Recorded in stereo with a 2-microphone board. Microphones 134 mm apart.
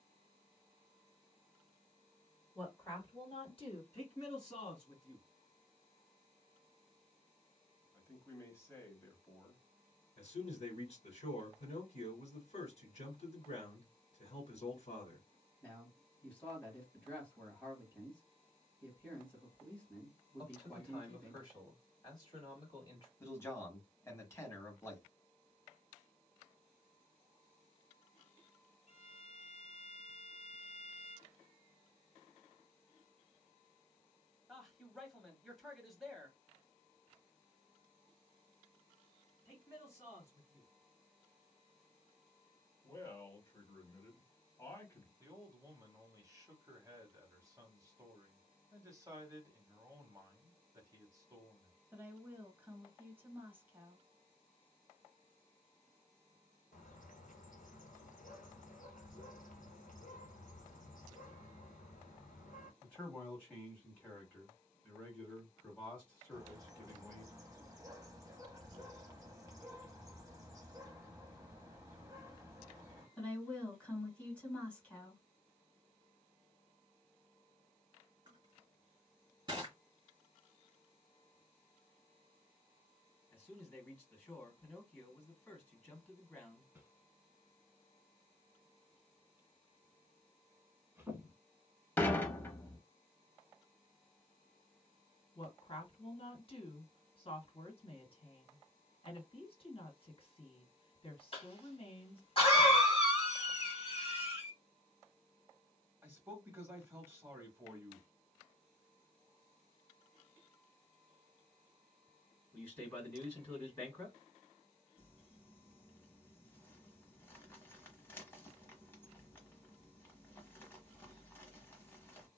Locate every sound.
2.5 s a woman speaking: 10° left (ahead or behind), 1.8 m; by 3.8 s 45° left (ahead or behind), 2 m
3.9 s a man speaking: 35° left (ahead or behind), 1.7 m
7.9 s a man speaking: 20° left (ahead or behind), 1.1 m
10.2 s a man speaking: 50° left (ahead or behind), 1.4 m
15.6 s a man speaking: 10° left (ahead or behind), 1.5 m
20.4 s a man speaking: 30° left (ahead or behind), 1.8 m
23.2 s a man speaking: 20° left (ahead or behind), 1.2 m
28.9 s a violin: 60° left (ahead or behind), 1.0 m
34.5 s a man speaking: centre (ahead or behind), 1.0 m
39.5 s a man speaking: 20° left (ahead or behind), 1.9 m
42.8 s a man speaking: 20° left (ahead or behind), 1.1 m
45.2 s a man speaking: 25° right (ahead or behind), 1.0 m
51.9 s a woman speaking: 15° right (ahead or behind), 1.0 m
56.7 s a bird: 80° left, 1.1 m
62.8 s a man speaking: 10° left (ahead or behind), 1.6 m
66.3 s a bird: 25° right (ahead or behind), 0.7 m
73.2 s a woman speaking: 10° left (ahead or behind), 1.7 m
78.3 s crushing: 30° right (ahead or behind), 1.7 m
83.3 s a man speaking: 15° left (ahead or behind), 2 m
86.8 s a whoosh: 20° right (ahead or behind), 0.8 m
92.0 s dishes clattering: 15° left (ahead or behind), 0.7 m
95.3 s a woman speaking: 45° left (ahead or behind), 2 m
101.3 s a cough: 40° left (ahead or behind), 2.0 m
106.0 s a man speaking: 15° right (ahead or behind), 1.1 m
112.5 s a man speaking: 15° left (ahead or behind), 1.9 m
115.0 s crumpling: 15° left (ahead or behind), 1.0 m